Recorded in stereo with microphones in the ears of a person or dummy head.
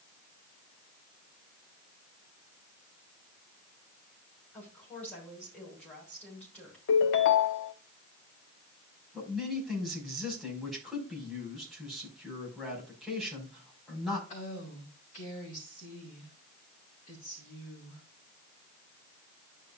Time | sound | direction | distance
4.5 | a woman speaking | 10° left (ahead or behind) | 5.5 m
6.9 | a ringtone | 55° left (ahead or behind) | 0.6 m
9.1 | a man speaking | centre (ahead or behind) | 5 m
14.3 | a woman speaking | 30° left (ahead or behind) | 3.5 m